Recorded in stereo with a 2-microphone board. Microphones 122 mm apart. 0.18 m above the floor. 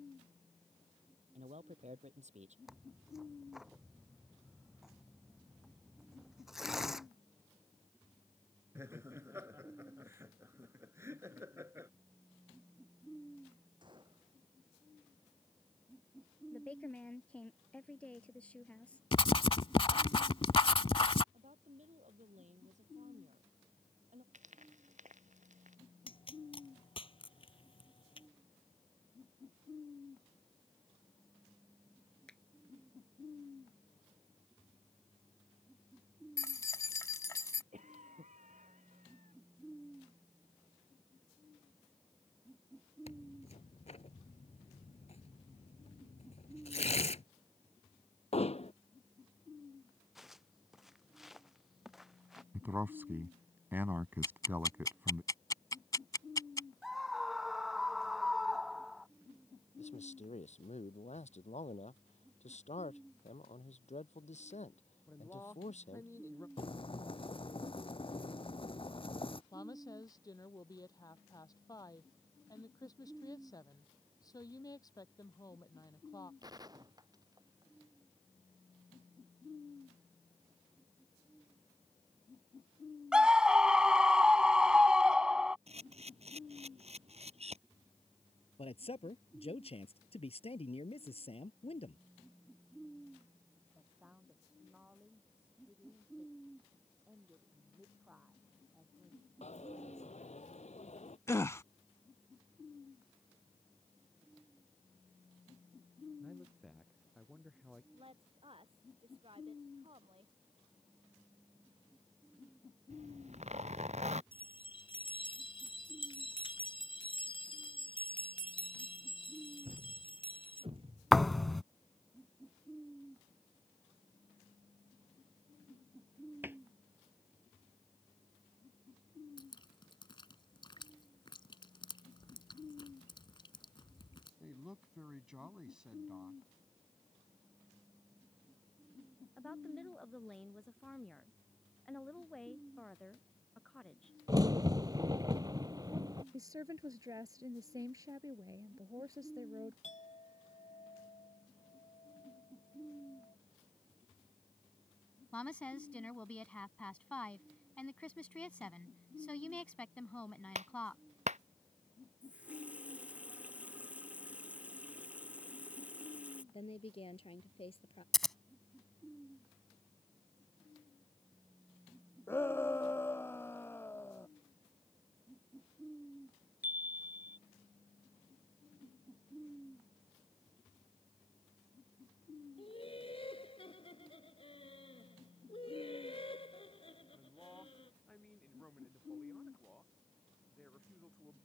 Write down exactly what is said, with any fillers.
In a well-prepared written speech, the baker man came every day to the shoe house. About the middle of the lane was a farmyard. And a Petrovsky, anarchist delegate from the... This mysterious mood lasted long enough to start him on his dreadful descent and to force him... Mama says dinner will be at half past five and the Christmas tree at seven, so you may expect them home at nine o'clock. But at supper, Joe chanced to be standing near Missus Sam Wyndham. The sound of snarling, spitting fish ended in mid-cry as Ugh. When I look back, I wonder how I... Let us describe it calmly. Look very jolly, said Dot. About the middle of the lane was a farmyard, and a little way farther, a cottage. His servant was dressed in the same shabby way, and the horses they rode... Mama says dinner will be at half past five, and the Christmas tree at seven, so you may expect them home at nine o'clock. Then they began trying to face the problem. In law, I mean in Roman and Napoleonic law, their refusal to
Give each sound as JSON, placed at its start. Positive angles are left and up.
{"t": 1.4, "sound": "a man speaking", "side_deg": -70}
{"t": 2.7, "sound": "tearing paper", "side_deg": -5}
{"t": 8.8, "sound": "laughter", "side_deg": -20}
{"t": 13.8, "sound": "a gunshot", "side_deg": -40}
{"t": 16.5, "sound": "a woman speaking", "side_deg": 10}
{"t": 19.1, "sound": "writing", "side_deg": 45}
{"t": 21.3, "sound": "a woman speaking", "side_deg": -75}
{"t": 24.3, "sound": "frying", "side_deg": -85}
{"t": 26.1, "sound": "a pop", "side_deg": 45}
{"t": 32.3, "sound": "a finger snap", "side_deg": 5}
{"t": 36.4, "sound": "keys jangling", "side_deg": 25}
{"t": 37.7, "sound": "a cough", "side_deg": -85}
{"t": 43.1, "sound": "tearing paper", "side_deg": 65}
{"t": 48.3, "sound": "hammering", "side_deg": 60}
{"t": 50.1, "sound": "footsteps", "side_deg": 0}
{"t": 52.5, "sound": "a man speaking", "side_deg": -15}
{"t": 54.2, "sound": "ticking", "side_deg": 30}
{"t": 56.8, "sound": "a scream", "side_deg": 0}
{"t": 59.8, "sound": "a man speaking", "side_deg": 70}
{"t": 65.1, "sound": "a man speaking", "side_deg": 20}
{"t": 66.6, "sound": "boiling", "side_deg": 45}
{"t": 69.5, "sound": "a woman speaking", "side_deg": 30}
{"t": 76.4, "sound": "a gunshot", "side_deg": -30}
{"t": 83.1, "sound": "a scream", "side_deg": -5}
{"t": 85.7, "sound": "a camera shutter", "side_deg": -60}
{"t": 88.6, "sound": "a man speaking", "side_deg": 55}
{"t": 93.8, "sound": "a woman speaking", "side_deg": -10}
{"t": 99.4, "sound": "a dropped coin", "side_deg": 70}
{"t": 101.3, "sound": "a gasp", "side_deg": 25}
{"t": 106.2, "sound": "a man speaking", "side_deg": 0}
{"t": 107.9, "sound": "a woman speaking", "side_deg": -50}
{"t": 112.9, "sound": "a zipper", "side_deg": -65}
{"t": 114.3, "sound": "a bell", "side_deg": 45}
{"t": 119.7, "sound": "a thud", "side_deg": -50}
{"t": 121.1, "sound": "a thud", "side_deg": 0}
{"t": 126.4, "sound": "a cupboard door", "side_deg": -20}
{"t": 129.4, "sound": "dripping", "side_deg": 40}
{"t": 134.4, "sound": "a man speaking", "side_deg": -5}
{"t": 139.4, "sound": "a woman speaking", "side_deg": 5}
{"t": 144.3, "sound": "a crack", "side_deg": -30}
{"t": 146.3, "sound": "a woman speaking", "side_deg": -30}
{"t": 149.8, "sound": "a clink", "side_deg": 70}
{"t": 155.3, "sound": "a woman speaking", "side_deg": 10}
{"t": 160.6, "sound": "a clap", "side_deg": -70}
{"t": 162.2, "sound": "a running tap", "side_deg": -10}
{"t": 166.5, "sound": "a woman speaking", "side_deg": 50}
{"t": 168.1, "sound": "scissors", "side_deg": 0}
{"t": 172.3, "sound": "a shout", "side_deg": 20}
{"t": 176.6, "sound": "a chime", "side_deg": -15}
{"t": 182.6, "sound": "laughter", "side_deg": 50}
{"t": 187.1, "sound": "a man speaking", "side_deg": 5}